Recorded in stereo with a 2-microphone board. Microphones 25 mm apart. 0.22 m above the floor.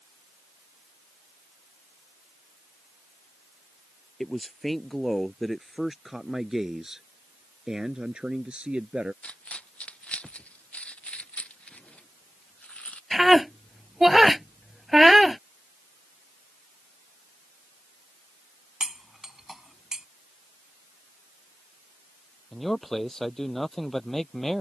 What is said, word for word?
It was faint glow that at first caught my gaze, and, on turning to see it better... Ah! Wah! Ah! In your place, I do nothing but make merry.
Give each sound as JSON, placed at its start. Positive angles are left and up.
{"t": 4.2, "sound": "a man speaking", "side_deg": 5}
{"t": 9.2, "sound": "a dropped coin", "side_deg": 80}
{"t": 13.1, "sound": "a scream", "side_deg": -10}
{"t": 18.8, "sound": "cutlery clinking", "side_deg": -35}
{"t": 22.5, "sound": "a man speaking", "side_deg": 20}